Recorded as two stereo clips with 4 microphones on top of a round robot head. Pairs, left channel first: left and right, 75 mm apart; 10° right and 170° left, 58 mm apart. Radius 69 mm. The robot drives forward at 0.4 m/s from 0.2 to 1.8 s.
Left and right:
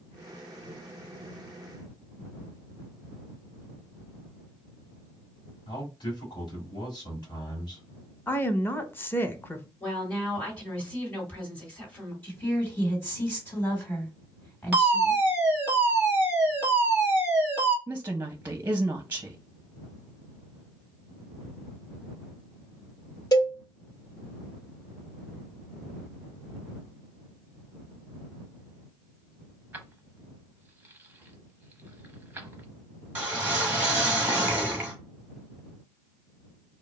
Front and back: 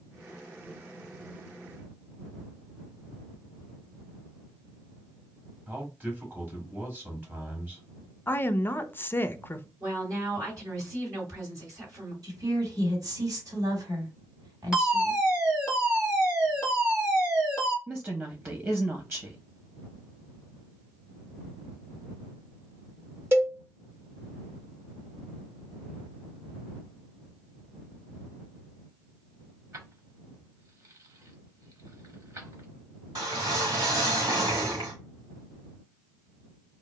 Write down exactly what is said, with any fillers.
How difficult it was sometimes. I am not sick. Re- Well, now I can receive no presents except from. She feared he had ceased to love her, and she. Mister Knightley, is not she?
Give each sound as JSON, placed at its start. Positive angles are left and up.
{"t": 5.7, "sound": "a man speaking", "azimuth_deg": 110, "distance_m": 1.5}
{"t": 8.3, "sound": "a woman speaking", "azimuth_deg": 35, "distance_m": 0.5}
{"t": 9.8, "sound": "a woman speaking", "azimuth_deg": 150, "distance_m": 2.0}
{"t": 12.2, "sound": "a woman speaking", "azimuth_deg": 155, "distance_m": 2.0}
{"t": 14.7, "sound": "a fire alarm", "azimuth_deg": -140, "distance_m": 1.8}
{"t": 17.9, "sound": "a woman speaking", "azimuth_deg": -145, "distance_m": 0.7}
{"t": 23.3, "sound": "a cowbell", "azimuth_deg": 125, "distance_m": 0.9}
{"t": 29.7, "sound": "keys jangling", "azimuth_deg": -155, "distance_m": 0.9}
{"t": 33.1, "sound": "a whoosh", "azimuth_deg": -160, "distance_m": 1.4}